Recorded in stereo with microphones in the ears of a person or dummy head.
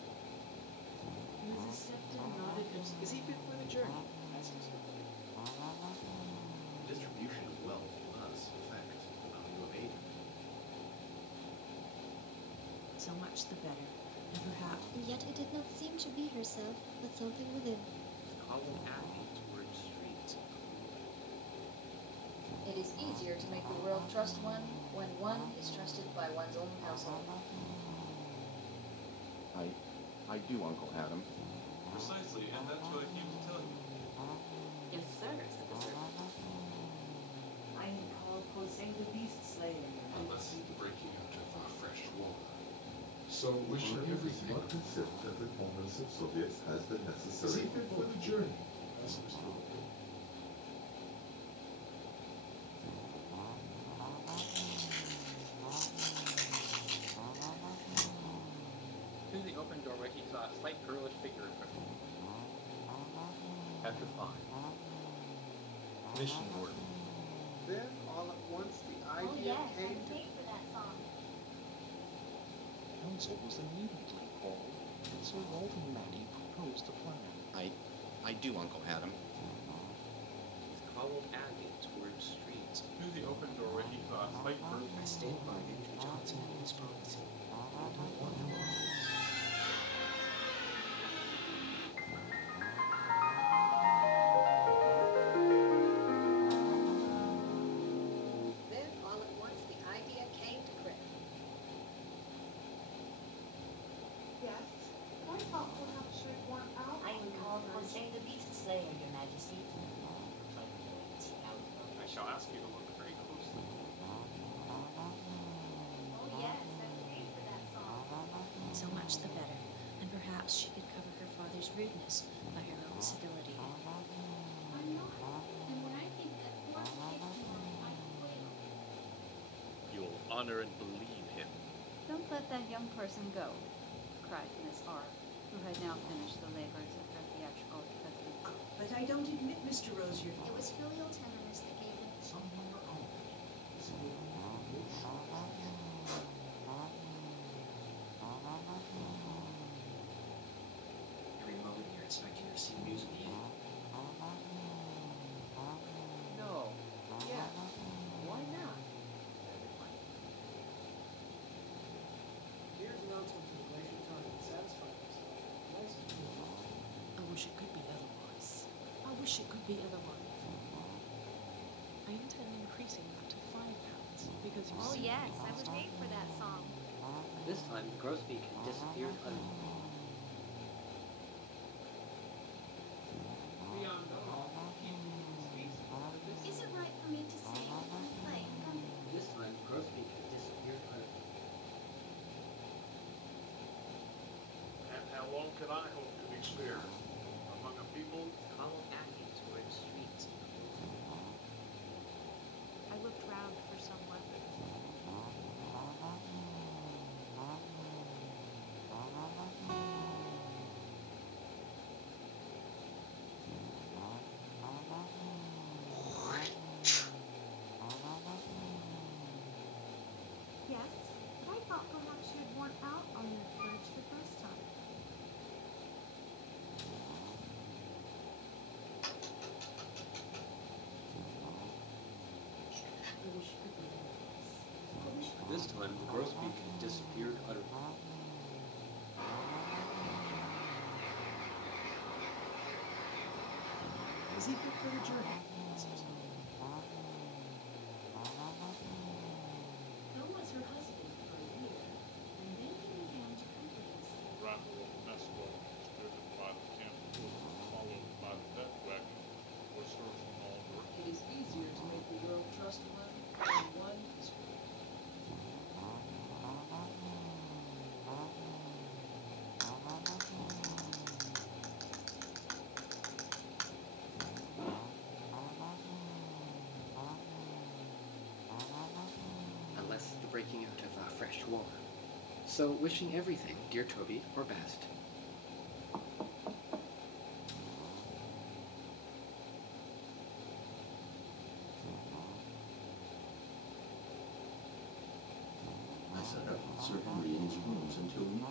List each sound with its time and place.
1.4 s a woman speaking: 50° left (ahead or behind), 5.5 m
3.0 s a man speaking: 50° left (ahead or behind), 1.3 m
6.8 s a man speaking: 65° left (ahead or behind), 6 m
13.0 s a woman speaking: 70° left (ahead or behind), 1.3 m
14.9 s a woman speaking: 30° right (ahead or behind), 1.3 m
18.2 s a man speaking: 80° left, 1.3 m
22.6 s a woman speaking: 25° right (ahead or behind), 2.5 m
29.5 s a man speaking: 25° left (ahead or behind), 0.6 m
31.9 s a man speaking: 85° left, 5.5 m
34.9 s a woman speaking: 15° right (ahead or behind), 2.5 m
37.7 s a man speaking: 55° left (ahead or behind), 2 m
40.1 s a man speaking: 35° left (ahead or behind), 5.5 m
43.7 s a man speaking: 80° left, 3.5 m
47.4 s a man speaking: 85° left, 4.5 m
54.3 s crushing: 90° left, 6.5 m
59.3 s a man speaking: 5° right (ahead or behind), 1.4 m
63.8 s a man speaking: 5° left (ahead or behind), 2.5 m
67.6 s a woman speaking: 20° left (ahead or behind), 1.7 m
69.2 s a woman speaking: 30° right (ahead or behind), 2 m
73.0 s a man speaking: 30° right (ahead or behind), 1.0 m
77.5 s a man speaking: 30° right (ahead or behind), 1.0 m
80.7 s a man speaking: 50° right (ahead or behind), 1.6 m
83.0 s a man speaking: 45° right (ahead or behind), 1.3 m
85.0 s a man speaking: 55° right (ahead or behind), 3 m
88.5 s a squeak: 55° left (ahead or behind), 4 m
92.0 s a piano: 50° left (ahead or behind), 0.6 m
98.6 s a woman speaking: 35° right (ahead or behind), 3 m
104.4 s a woman speaking: 25° left (ahead or behind), 5 m
107.0 s a man speaking: 35° right (ahead or behind), 4 m
112.0 s a man speaking: 5° right (ahead or behind), 2.0 m
116.1 s a woman speaking: 55° left (ahead or behind), 3 m
118.7 s a woman speaking: 50° right (ahead or behind), 1.5 m
124.7 s a woman speaking: 90° left, 6.5 m
129.9 s a man speaking: 5° left (ahead or behind), 0.7 m
132.1 s a woman speaking: centre (ahead or behind), 1.3 m
138.4 s a woman speaking: 85° left, 6 m
140.4 s a woman speaking: 80° left, 2 m
142.2 s a woman speaking: 65° left (ahead or behind), 6 m
146.1 s a pop: 60° left (ahead or behind), 8.5 m
151.4 s a man speaking: 80° left, 8 m
156.3 s a man speaking: 20° right (ahead or behind), 0.9 m
162.8 s a man speaking: 50° right (ahead or behind), 3 m
167.2 s a woman speaking: 80° right, 0.9 m
172.1 s a woman speaking: 55° right (ahead or behind), 0.8 m
174.8 s a woman speaking: 65° right (ahead or behind), 0.5 m
177.3 s a man speaking: 5° left (ahead or behind), 1.2 m
183.7 s a woman speaking: 70° left (ahead or behind), 7 m
186.4 s a woman speaking: 75° left (ahead or behind), 3.5 m
189.0 s a man speaking: 80° left, 8 m
194.9 s a man speaking: 5° right (ahead or behind), 4 m
198.3 s a man speaking: 80° left, 2.0 m
202.9 s a woman speaking: 80° left, 0.7 m
209.7 s a guitar: 45° right (ahead or behind), 1.5 m
215.9 s throat clearing: 60° left (ahead or behind), 1.3 m
220.7 s a woman speaking: 80° left, 0.9 m
223.6 s a flute: 40° left (ahead or behind), 0.5 m
228.8 s a crack: 55° left (ahead or behind), 5 m
233.2 s a woman speaking: 90° left, 3.5 m
235.4 s a man speaking: 20° right (ahead or behind), 1.8 m
239.2 s a bird: 35° left (ahead or behind), 4.5 m
244.3 s a man speaking: 75° left (ahead or behind), 1.1 m
250.1 s a woman speaking: 75° left (ahead or behind), 4.5 m
254.3 s a man speaking: 40° right (ahead or behind), 1.1 m
260.9 s a woman speaking: 85° left, 5.5 m
263.3 s a zipper: 60° right (ahead or behind), 0.9 m
269.6 s cutlery clinking: 10° right (ahead or behind), 0.7 m
274.6 s a thud: 10° left (ahead or behind), 1.2 m
279.8 s a man speaking: 45° left (ahead or behind), 1.1 m
285.9 s knocking: 10° right (ahead or behind), 0.8 m
296.1 s a man speaking: 75° left (ahead or behind), 5.5 m